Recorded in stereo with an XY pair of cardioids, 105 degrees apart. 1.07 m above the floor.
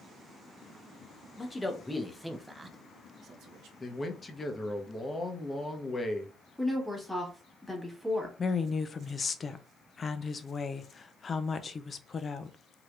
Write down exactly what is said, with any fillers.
But you don't really think that, said Switch. They went together a long, long way. We're no worse off than before. Mary knew from his step and his way how much he was put out.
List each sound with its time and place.
1.4 s a man speaking: 20° left, 1.1 m; by 3.7 s 80° right, 0.8 m
3.8 s a man speaking: 25° left, 0.9 m
6.6 s a woman speaking: 5° right, 1.6 m
8.4 s a woman speaking: 35° left, 0.5 m